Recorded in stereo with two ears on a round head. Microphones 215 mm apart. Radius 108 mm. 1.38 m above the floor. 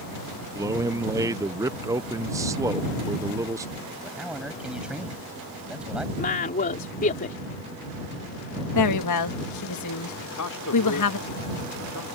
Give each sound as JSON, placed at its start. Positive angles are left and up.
{"t": 0.6, "sound": "a man speaking", "side_deg": -15}
{"t": 4.0, "sound": "a man speaking", "side_deg": -5}
{"t": 6.2, "sound": "a woman speaking", "side_deg": 40}
{"t": 8.8, "sound": "a woman speaking", "side_deg": 85}
{"t": 10.2, "sound": "a man speaking", "side_deg": 75}